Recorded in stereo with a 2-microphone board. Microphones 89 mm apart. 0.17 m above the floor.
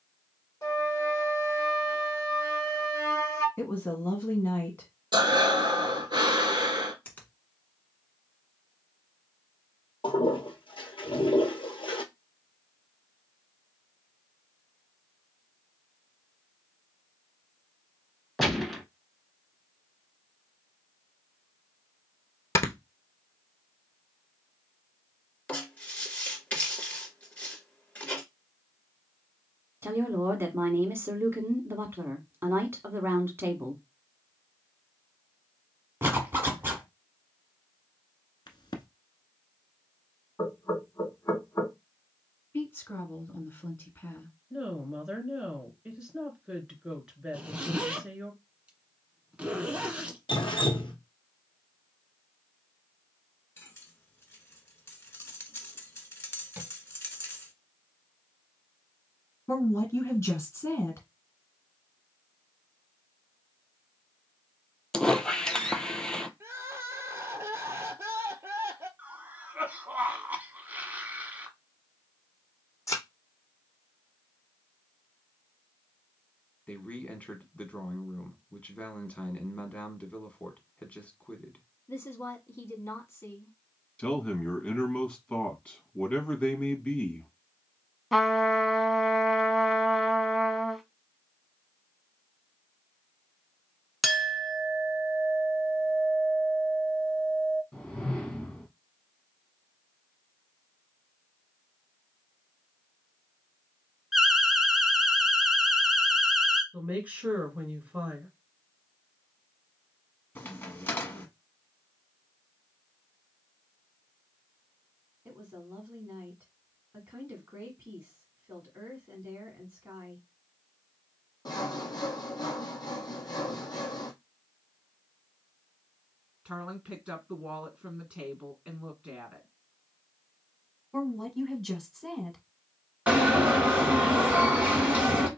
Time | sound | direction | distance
0.6 | a flute | 35° left (ahead or behind) | 1.7 m
3.6 | a woman speaking | 25° left (ahead or behind) | 1.3 m
5.1 | breathing | 60° right (ahead or behind) | 0.8 m
7.0 | a finger snap | 20° left (ahead or behind) | 1.6 m
10.0 | a toilet flushing | 70° left (ahead or behind) | 1.0 m
18.4 | a gunshot | 5° left (ahead or behind) | 1.4 m
22.6 | snoring | 35° left (ahead or behind) | 0.8 m
25.5 | writing | 15° left (ahead or behind) | 2 m
29.8 | a woman speaking | 30° right (ahead or behind) | 1.2 m
36.0 | a zipper | 25° right (ahead or behind) | 1.5 m
38.5 | a crack | 60° left (ahead or behind) | 1.0 m
40.4 | knocking | 35° left (ahead or behind) | 1.3 m
42.5 | a woman speaking | 30° left (ahead or behind) | 1.4 m
44.5 | a woman speaking | 10° right (ahead or behind) | 2.5 m
47.3 | a zipper | 15° right (ahead or behind) | 1.5 m
50.3 | dripping | 65° left (ahead or behind) | 1.0 m
53.6 | cutlery clinking | 30° left (ahead or behind) | 1.0 m
56.6 | tapping | 25° right (ahead or behind) | 1.6 m
59.5 | a woman speaking | 30° left (ahead or behind) | 2 m
64.9 | a squeak | 10° left (ahead or behind) | 0.6 m
66.4 | crying | 30° right (ahead or behind) | 0.6 m
69.0 | a cough | 20° right (ahead or behind) | 1.3 m
72.9 | a thud | 35° left (ahead or behind) | 0.8 m
76.7 | a man speaking | 15° left (ahead or behind) | 1.1 m
81.9 | a woman speaking | 30° left (ahead or behind) | 1.3 m
84.0 | a man speaking | 15° left (ahead or behind) | 1.3 m
88.1 | a trumpet | centre (ahead or behind) | 0.5 m
94.0 | a clink | centre (ahead or behind) | 0.8 m
97.7 | a whoosh | 15° left (ahead or behind) | 1.3 m
104.1 | an alarm | 5° right (ahead or behind) | 1.1 m
106.7 | a woman speaking | 20° right (ahead or behind) | 1.1 m
110.3 | a crack | 25° left (ahead or behind) | 1.2 m
115.2 | a woman speaking | 20° right (ahead or behind) | 1.5 m
121.5 | sawing | 50° left (ahead or behind) | 1.0 m
126.5 | a woman speaking | 15° right (ahead or behind) | 1.6 m
130.9 | a woman speaking | 5° left (ahead or behind) | 1.3 m
133.1 | an alarm | 15° right (ahead or behind) | 2.5 m